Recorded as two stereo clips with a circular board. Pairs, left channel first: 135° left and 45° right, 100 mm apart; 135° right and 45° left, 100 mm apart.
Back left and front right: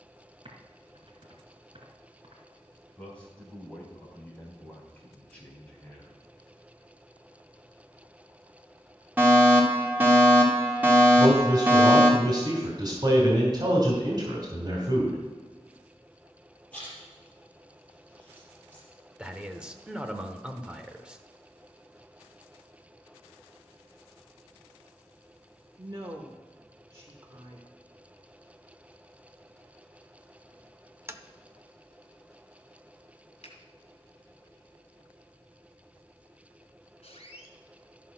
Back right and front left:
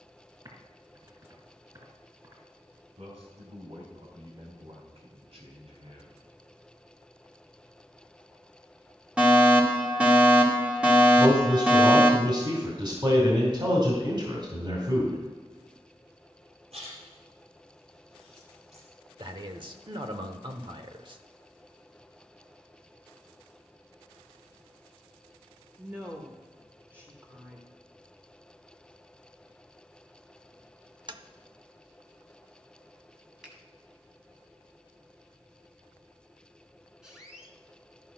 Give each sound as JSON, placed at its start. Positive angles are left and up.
{"t": 0.5, "sound": "typing on a keyboard", "azimuth_deg": -5, "distance_m": 2.5}
{"t": 3.0, "sound": "a man speaking", "azimuth_deg": 60, "distance_m": 3.5}
{"t": 9.2, "sound": "a fire alarm", "azimuth_deg": -10, "distance_m": 1.7}
{"t": 11.2, "sound": "a man speaking", "azimuth_deg": 5, "distance_m": 2.5}
{"t": 16.7, "sound": "a splash", "azimuth_deg": 60, "distance_m": 4.5}
{"t": 19.2, "sound": "a man speaking", "azimuth_deg": 35, "distance_m": 1.0}
{"t": 25.8, "sound": "a woman speaking", "azimuth_deg": -10, "distance_m": 1.0}
{"t": 31.1, "sound": "tapping", "azimuth_deg": 15, "distance_m": 0.5}
{"t": 33.4, "sound": "a finger snap", "azimuth_deg": 130, "distance_m": 2.5}
{"t": 37.0, "sound": "a squeak", "azimuth_deg": 130, "distance_m": 2.0}